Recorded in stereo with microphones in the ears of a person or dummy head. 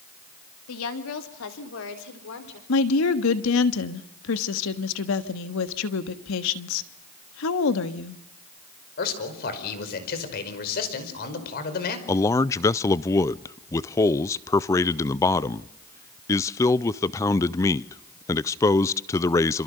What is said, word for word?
The young girl's pleasant words had warmed her. My dear good Danton, persisted Mister Bethany with cherubic patience, how old are you? Erskine thought he was anticipating resistance on the part of the men. A large vessel of wood, with holes perforated in the bottom, is filled with the pounded meat and exposed to the rays of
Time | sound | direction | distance
0.7 | a woman speaking | 85° left | 2.5 m
2.7 | a woman speaking | 75° left (ahead or behind) | 1.6 m
9.0 | a man speaking | 50° left (ahead or behind) | 5.5 m
12.1 | a man speaking | 20° left (ahead or behind) | 0.5 m